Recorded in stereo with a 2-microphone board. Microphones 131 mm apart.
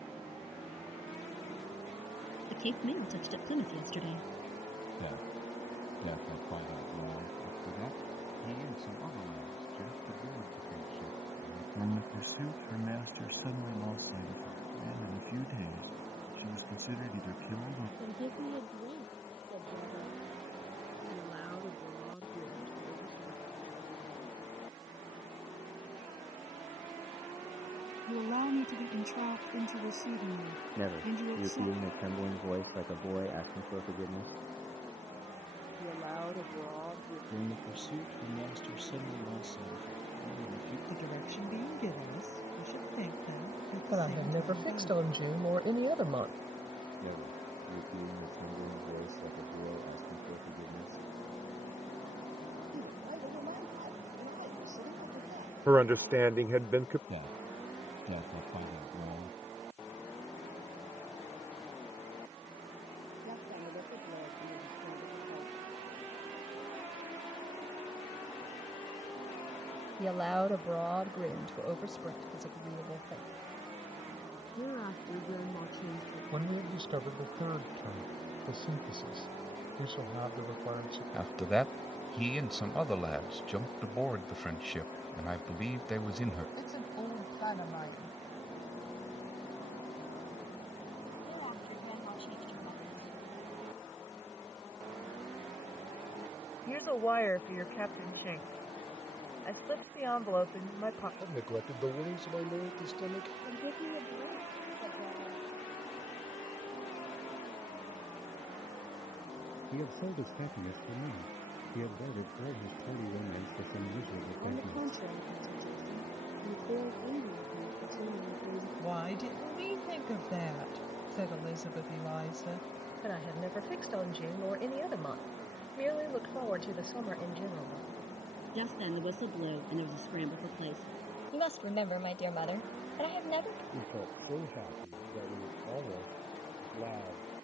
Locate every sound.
2.5 s a woman speaking: 75° left (ahead or behind)
5.0 s a man speaking: 50° left (ahead or behind)
7.4 s a man speaking: 5° left (ahead or behind)
11.8 s a man speaking: 20° right (ahead or behind)
18.0 s a woman speaking: 40° right (ahead or behind)
21.1 s a woman speaking: 10° left (ahead or behind)
28.1 s a woman speaking: 75° right (ahead or behind)
30.8 s a man speaking: 15° right (ahead or behind)
35.8 s a woman speaking: 10° right (ahead or behind)
37.3 s a man speaking: 5° right (ahead or behind)
40.9 s a woman speaking: 65° left (ahead or behind)
43.9 s a woman speaking: 40° right (ahead or behind)
47.0 s a man speaking: 65° right (ahead or behind)
52.7 s a man speaking: 75° right (ahead or behind)
55.7 s a man speaking: 20° right (ahead or behind)
57.1 s a man speaking: 60° right (ahead or behind)
63.2 s a woman speaking: 85° right
70.0 s a woman speaking: 5° right (ahead or behind)
74.6 s a woman speaking: 35° left (ahead or behind)
76.3 s a man speaking: 40° right (ahead or behind)
81.1 s a man speaking: 5° left (ahead or behind)
86.6 s a woman speaking: 35° left (ahead or behind)
91.2 s a woman speaking: 50° left (ahead or behind)
96.7 s a woman speaking: 15° left (ahead or behind)
101.2 s a man speaking: 5° right (ahead or behind)
103.5 s a woman speaking: 20° right (ahead or behind)
109.7 s a man speaking: 80° left
114.4 s a woman speaking: 75° right (ahead or behind)
118.8 s a woman speaking: 5° right (ahead or behind)
123.0 s a woman speaking: 10° left (ahead or behind)
128.6 s a woman speaking: 70° right (ahead or behind)
131.3 s a woman speaking: 50° left (ahead or behind)
133.7 s a man speaking: 15° right (ahead or behind)